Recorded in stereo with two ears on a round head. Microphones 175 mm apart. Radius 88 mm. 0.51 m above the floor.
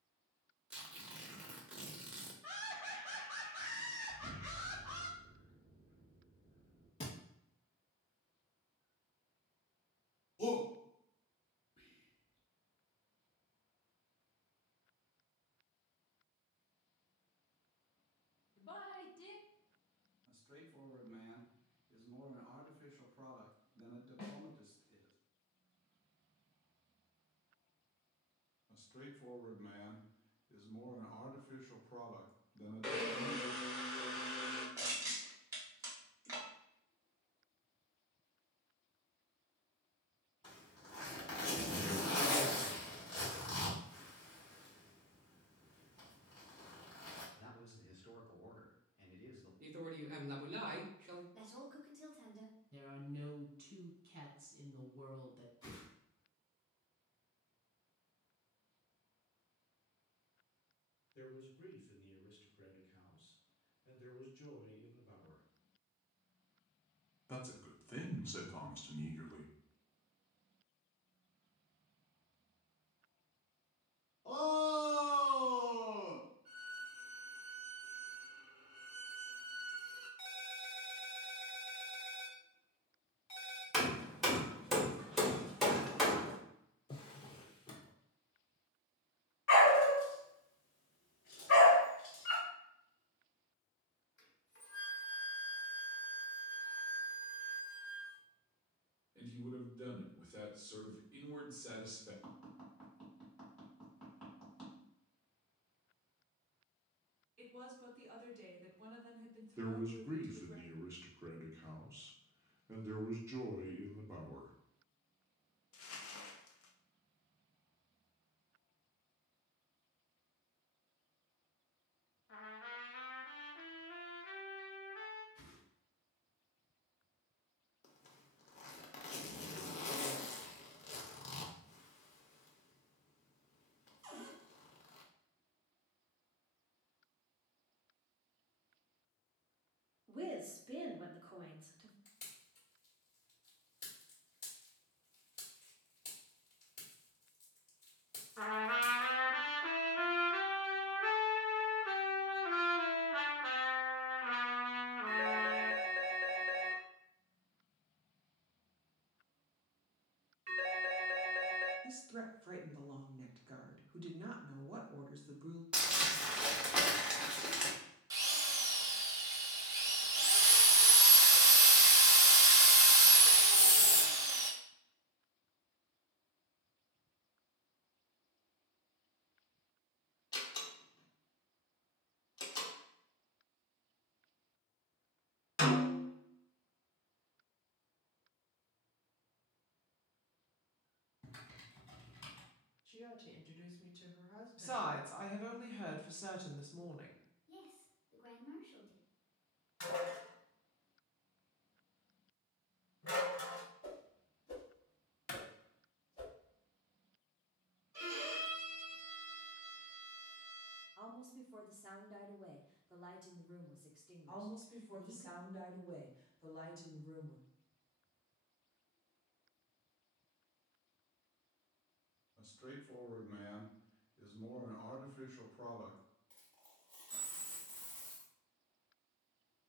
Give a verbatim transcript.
Oh! Goodbye, Dick. A straightforward man is more an artificial product than a diplomatist is. A straightforward man is more an artificial product than a diplomatist. That was the historical order, and it is the... The authority of Amlabulai shall... Let all cook until tender. There are no two cats in the world that... There was grief in the aristocratic house, and there was joy in the bower. That's a good thing, said Thomaston eagerly. Oh! And he would have done it with that sort of inward satisfaction. It was but the other day that one of them had been thrown. There was grief in the aristocratic house, and there was joy in the bower. Whiz, spin went the coins. This threat frightened the long-necked guard, who did not know what orders the brule... She ought to introduce me to her husband. Besides, I have only heard for certain this morning. Yes, the Grand Marshal did. Almost before the sound died away, the light in the room was extinguished. Almost before the sound died away, the light in the room was... A straightforward man is more an artificial product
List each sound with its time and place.
0.7 s tearing paper: 5° right (ahead or behind), 0.6 m
2.4 s laughter: 10° right (ahead or behind), 1.5 m
4.1 s an explosion: 40° right (ahead or behind), 0.6 m
7.0 s a thud: 30° left (ahead or behind), 0.8 m
10.4 s a shout: 30° left (ahead or behind), 1.2 m
11.8 s whispering: 30° left (ahead or behind), 1.2 m
18.6 s a woman speaking: 25° left (ahead or behind), 0.7 m
20.3 s a man speaking: 25° right (ahead or behind), 1.3 m
24.2 s a snare drum: 30° left (ahead or behind), 1.7 m
28.7 s a man speaking: 30° left (ahead or behind), 1.0 m
32.8 s a blender: centre (ahead or behind), 1.0 m
34.8 s crushing: 15° right (ahead or behind), 1.1 m
40.4 s a zipper: 25° left (ahead or behind), 1.8 m
47.4 s a man speaking: 35° left (ahead or behind), 1.2 m
49.6 s a man speaking: 40° right (ahead or behind), 0.9 m
51.3 s a woman speaking: centre (ahead or behind), 1.2 m
52.7 s a woman speaking: 50° right (ahead or behind), 1.4 m
55.6 s a whoosh: 20° left (ahead or behind), 1.5 m
61.1 s a man speaking: 50° left (ahead or behind), 1.9 m
67.3 s a man speaking: 10° left (ahead or behind), 0.7 m
74.2 s a shout: 35° left (ahead or behind), 1.0 m
76.5 s a violin: 35° right (ahead or behind), 1.4 m
80.2 s a ringtone: 30° left (ahead or behind), 1.3 m
83.7 s hammering: centre (ahead or behind), 1.0 m
86.9 s a drawer: 25° left (ahead or behind), 0.6 m
89.5 s a dog barking: 80° left, 1.4 m
94.2 s a flute: 60° left (ahead or behind), 1.7 m
99.2 s a man speaking: 10° right (ahead or behind), 1.1 m
102.2 s tapping: centre (ahead or behind), 1.6 m
107.4 s a woman speaking: 40° right (ahead or behind), 1.4 m
109.6 s a man speaking: 15° right (ahead or behind), 0.7 m
115.7 s crumpling: 80° left, 0.5 m
122.3 s a trumpet: 65° left (ahead or behind), 0.7 m
125.3 s a whoosh: 85° left, 1.3 m
127.8 s a zipper: 35° left (ahead or behind), 0.6 m
134.0 s a cupboard door: 20° right (ahead or behind), 0.8 m
140.1 s a woman speaking: 25° right (ahead or behind), 0.8 m
142.1 s a pop: 40° left (ahead or behind), 1.7 m
148.4 s a trumpet: centre (ahead or behind), 1.0 m
155.1 s a phone ringing: 40° right (ahead or behind), 1.0 m
161.8 s a woman speaking: 25° right (ahead or behind), 0.7 m
165.7 s crumpling: 5° right (ahead or behind), 0.7 m
168.1 s a drill: 15° right (ahead or behind), 0.5 m
173.5 s a hiss: 35° left (ahead or behind), 1.3 m
180.3 s a door slam: 20° left (ahead or behind), 0.7 m
185.6 s a snare drum: 45° left (ahead or behind), 1.7 m
191.2 s typing on a keyboard: 15° left (ahead or behind), 1.6 m
192.8 s a woman speaking: 20° left (ahead or behind), 1.8 m
194.6 s a woman speaking: 10° left (ahead or behind), 0.7 m
197.5 s a woman speaking: 50° left (ahead or behind), 1.8 m
199.8 s dishes clattering: 70° left (ahead or behind), 1.7 m
203.8 s a whoosh: 30° left (ahead or behind), 1.0 m
205.3 s a clap: 50° left (ahead or behind), 0.7 m
207.9 s a violin: 15° right (ahead or behind), 1.2 m
211.0 s a woman speaking: 5° right (ahead or behind), 0.7 m
214.3 s a woman speaking: 20° left (ahead or behind), 1.8 m
222.4 s a man speaking: 15° left (ahead or behind), 1.8 m
226.3 s a dropped coin: 10° left (ahead or behind), 0.8 m